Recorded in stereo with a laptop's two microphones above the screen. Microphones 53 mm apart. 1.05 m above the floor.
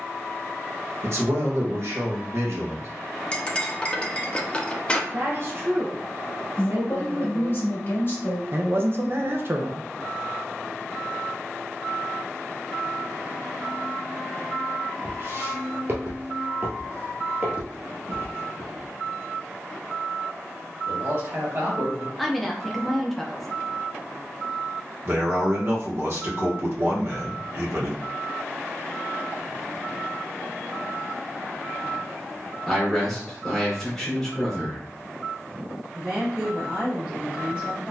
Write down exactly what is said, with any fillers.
It's well that we're showing Vigilant. That is true. Nobody would reason against it. And it wasn't so bad after all. The lost half hour. I may now think of my own troubles. There are enough of us to cope with one man, even in... I rest thy affectionate brother. Vancouver Island Indians are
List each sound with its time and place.
1.0 s a man speaking: 55° right (ahead or behind), 1.3 m
3.3 s cutlery clinking: 20° left (ahead or behind), 0.6 m
5.1 s a woman speaking: 45° right (ahead or behind), 0.7 m
6.6 s a woman speaking: 45° left (ahead or behind), 0.9 m
8.5 s a man speaking: 45° right (ahead or behind), 0.6 m
15.0 s footsteps: 45° right (ahead or behind), 1.5 m; by 18.9 s 15° right (ahead or behind), 1.9 m
20.9 s a man speaking: 45° right (ahead or behind), 1.2 m
22.2 s a woman speaking: 5° left (ahead or behind), 0.6 m
25.1 s a man speaking: 50° right (ahead or behind), 1.2 m
32.7 s a man speaking: 5° left (ahead or behind), 1.4 m
35.9 s a woman speaking: 15° right (ahead or behind), 2 m